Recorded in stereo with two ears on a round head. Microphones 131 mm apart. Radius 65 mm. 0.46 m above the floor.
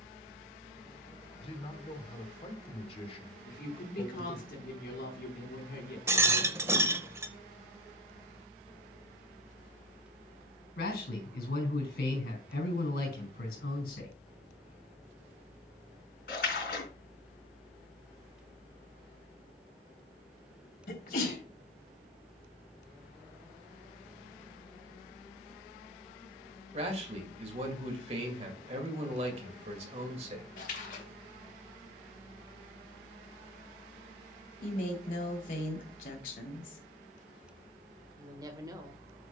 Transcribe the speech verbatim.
Do you not know how to fight the magician? If you could be constant in your love, you can win her yet. Rashleigh is one who would fain have everyone like him for its own sake. Rashleigh is one who would fain have everyone like him for its own sake. He made no vain objections. You never know.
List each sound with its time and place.
1.4 s a man speaking: 40° left (ahead or behind), 1.5 m
3.5 s a woman speaking: 75° left (ahead or behind), 4 m
6.1 s a rattle: 20° right (ahead or behind), 0.8 m
10.8 s a man speaking: 75° left (ahead or behind), 4.5 m
16.3 s a splash: 75° left (ahead or behind), 4 m
20.9 s a sneeze: 65° left (ahead or behind), 3 m
26.7 s a man speaking: 45° right (ahead or behind), 2.5 m
30.6 s a splash: 60° left (ahead or behind), 2.5 m
34.6 s a woman speaking: 60° left (ahead or behind), 2.5 m
38.2 s a woman speaking: 25° right (ahead or behind), 1.5 m